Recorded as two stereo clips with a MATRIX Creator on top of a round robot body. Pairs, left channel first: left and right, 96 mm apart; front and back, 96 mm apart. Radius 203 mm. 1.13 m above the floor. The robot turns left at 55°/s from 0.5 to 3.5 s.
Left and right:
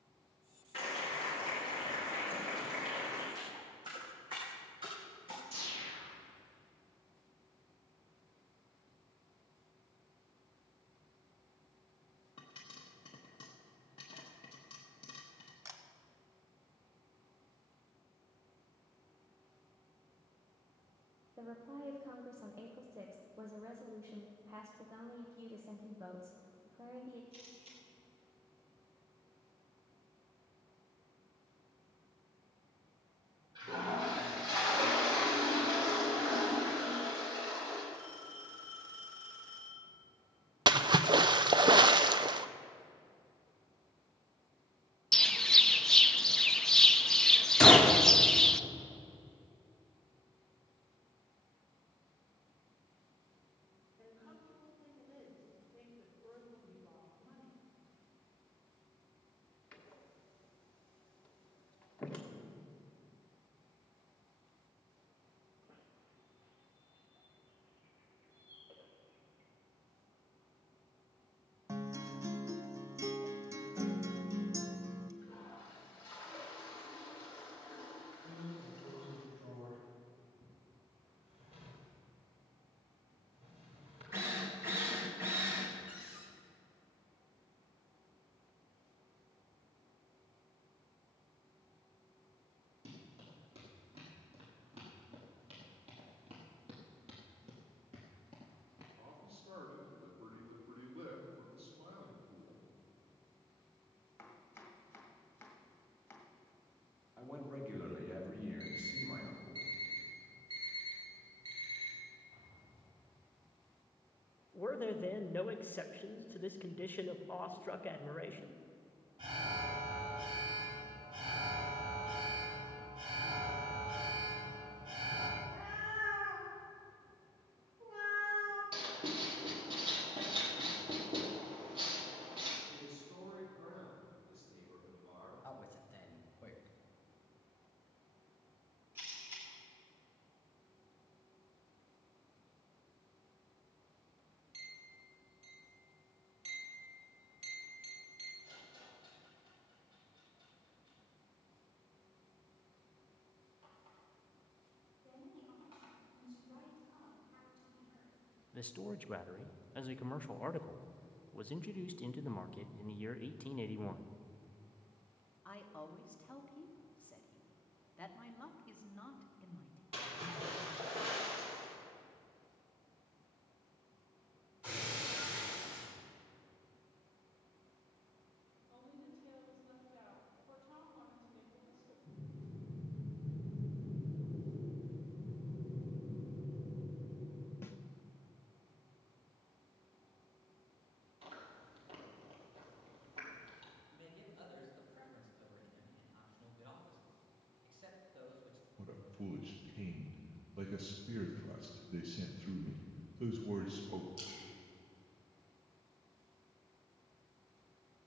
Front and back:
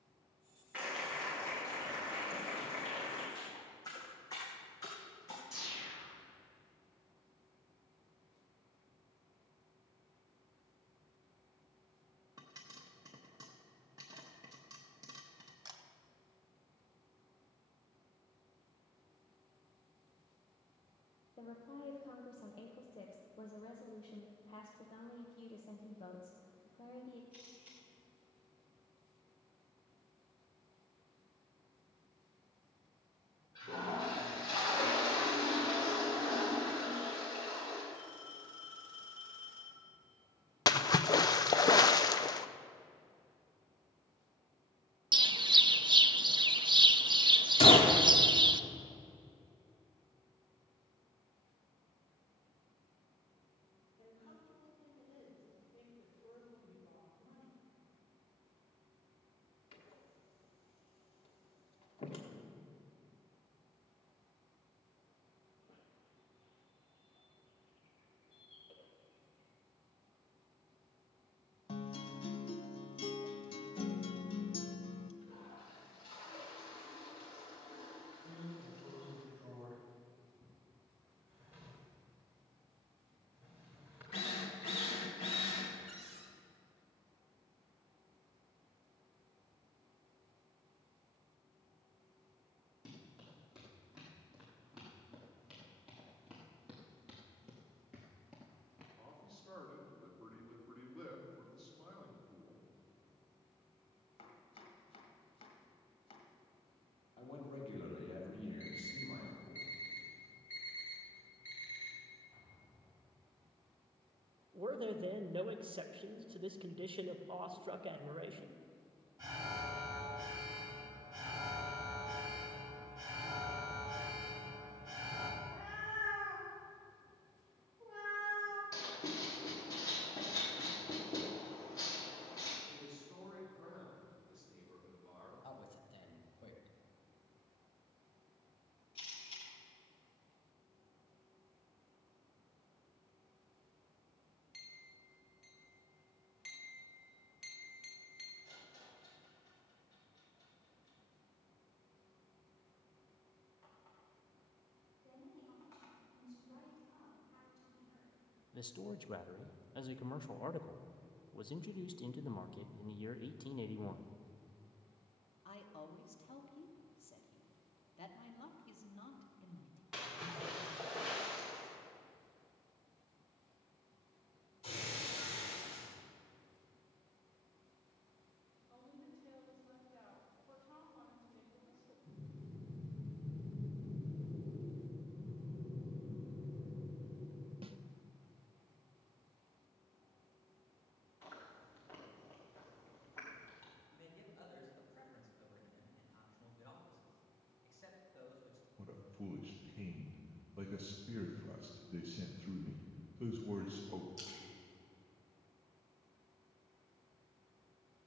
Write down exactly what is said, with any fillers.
The reply of Congress on April sixth was a resolution, passed with only a few dissenting votes, declaring the Opening and closing the drawer. Off he started, lipperty lipperty lip, for the Smiling Pool. I went regularly every year to see my uncle. Were there then no exceptions to this condition of awestruck admiration? A historic ground, this neighborhood bar. Out with it then, quick. The Storage Battery, as a commercial article, was introduced into the market in the year eighteen eighty-one. I always tell people, said he, that my luck is not in my teeth. Only the tail was left out, for Tom wanted to make a whistle. You may give others a preference over him in optional good offices. Accept those which... What a foolish pain! Like a spear thrust they sent through me. Those words spoke...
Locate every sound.
0.7 s a clap: 105° left, 4.5 m; by 3.2 s 35° right, 4.5 m
3.4 s footsteps: 40° right, 2.5 m; by 5.4 s 60° right, 3.5 m
5.5 s a whoosh: 95° right, 5.5 m
12.4 s a pop: 130° left, 0.6 m
15.7 s a camera shutter: 140° right, 1.1 m
21.4 s a woman speaking: 30° right, 1.1 m
27.3 s a camera shutter: 105° right, 1.6 m
33.5 s a toilet flushing: 50° right, 4 m
37.9 s a phone ringing: 25° right, 2 m
40.7 s a splash: 50° right, 0.5 m
45.1 s a bird: 175° left, 0.6 m
47.6 s a gunshot: 10° left, 1.5 m
54.0 s a woman speaking: 10° right, 3 m
59.7 s a door slam: 15° left, 1.3 m
65.6 s a squeak: 25° right, 1.9 m
71.7 s a guitar: 30° right, 0.6 m
75.2 s a toilet flushing: 20° left, 1.5 m
78.2 s a drawer: 105° right, 1.4 m
84.1 s a drill: 25° right, 0.8 m
85.9 s a cupboard door: 160° right, 1.0 m
92.8 s running footsteps: 95° right, 3.5 m; by 98.9 s 85° right, 1.1 m
99.0 s a man speaking: 85° right, 2.5 m
104.2 s chopping: 15° left, 1.8 m
107.2 s a man speaking: 15° right, 2.5 m
108.6 s an alarm clock: 115° right, 2.5 m
112.3 s an explosion: 80° right, 3.5 m
114.5 s a man speaking: 160° left, 0.9 m
119.2 s an alarm: 120° right, 2.5 m
125.4 s a cat meowing: 100° right, 4.5 m
128.7 s writing: 55° right, 1.3 m
132.7 s a man speaking: 95° right, 5 m
135.4 s a man speaking: 20° left, 1.7 m
138.9 s a camera shutter: 20° right, 3.5 m
144.5 s a clink: 95° right, 2.5 m
148.4 s a rattle: 55° right, 5 m
153.6 s a running tap: 60° right, 2 m
155.0 s a woman speaking: 55° right, 5.5 m
158.5 s a man speaking: 20° left, 0.9 m
165.4 s a woman speaking: 15° left, 1.1 m
169.9 s a splash: 95° right, 4 m
174.6 s breaking glass: 10° right, 3.5 m
178.7 s a woman speaking: 75° right, 5 m
182.1 s breathing: 5° right, 4 m
187.6 s a snare drum: 155° left, 0.6 m
191.2 s chewing: 70° right, 1.6 m
193.9 s a man speaking: 60° right, 2.5 m
198.8 s a man speaking: 110° right, 0.7 m
204.2 s a splash: 120° right, 2.5 m